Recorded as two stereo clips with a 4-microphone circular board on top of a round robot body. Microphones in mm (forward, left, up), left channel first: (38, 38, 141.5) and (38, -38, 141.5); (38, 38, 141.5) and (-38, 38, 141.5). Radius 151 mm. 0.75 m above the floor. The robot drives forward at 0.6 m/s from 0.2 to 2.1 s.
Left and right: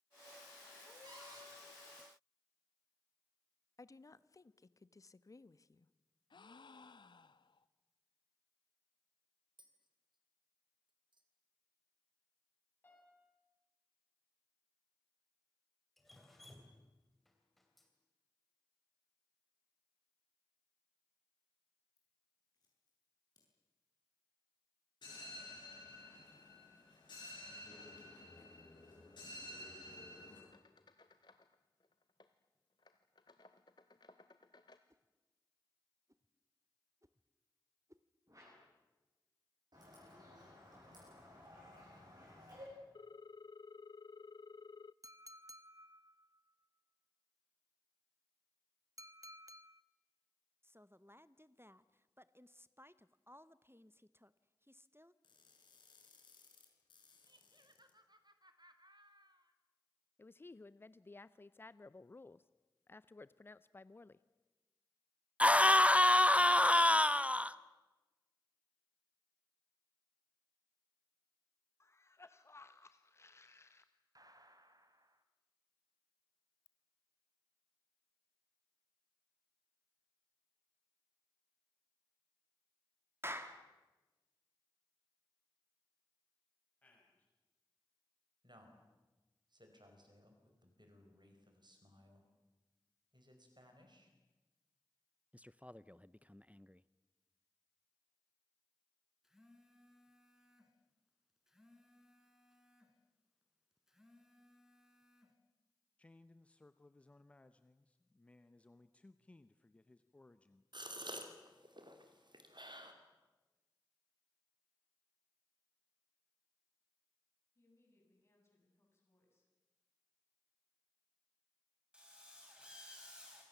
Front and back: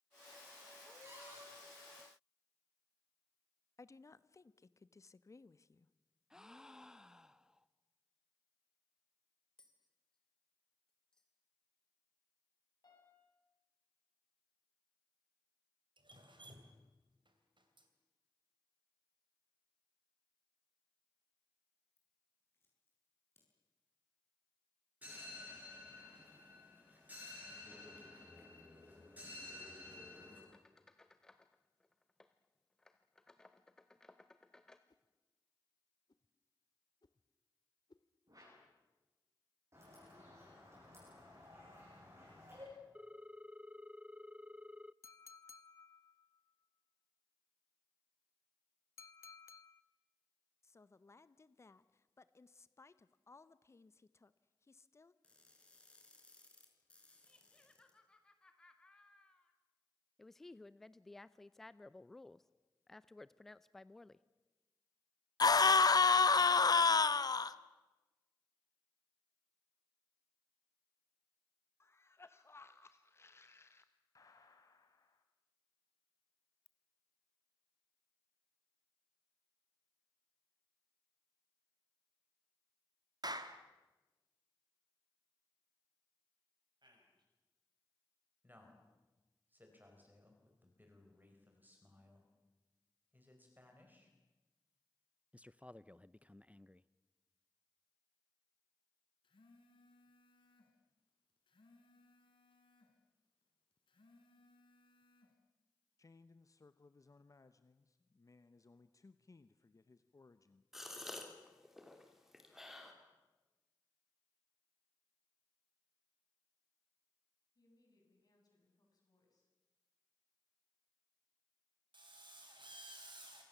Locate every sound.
1.0 s a cupboard door: 125° right, 9 m
3.8 s a woman speaking: 45° left, 1.0 m
6.3 s a gasp: 100° left, 0.9 m
9.6 s tapping: 80° right, 3 m
12.8 s a piano: 25° left, 8 m
16.0 s dripping: straight behind, 3 m
22.0 s scissors: 60° left, 8 m
25.0 s a bell: 110° left, 7.5 m
30.5 s a squeak: 80° left, 0.5 m
34.9 s a whoosh: 45° right, 0.6 m
38.3 s a whoosh: 140° right, 10 m
39.7 s a bird: 125° right, 9.5 m
43.0 s a ringtone: 105° left, 0.5 m
45.0 s a clink: 50° right, 1.0 m
50.6 s a woman speaking: 40° right, 0.9 m
55.2 s crushing: 75° left, 5 m
57.3 s laughter: 75° right, 2 m
60.2 s a woman speaking: 85° left, 0.7 m
65.4 s a scream: 20° right, 1.2 m
71.8 s a cough: 45° left, 1.1 m
74.2 s a gunshot: 50° right, 1.1 m
76.7 s a ringtone: 95° left, 1.2 m
83.2 s a clap: 150° right, 1.4 m
86.8 s a man speaking: 160° left, 6.5 m
88.4 s a man speaking: 115° right, 5 m
95.3 s a man speaking: 135° right, 0.6 m
99.2 s a phone buzzing: 5° right, 3 m
106.0 s a man speaking: 20° left, 1.1 m
110.7 s a gasp: 95° right, 3 m
117.5 s a woman speaking: 35° left, 8 m
121.9 s a drill: 170° right, 4 m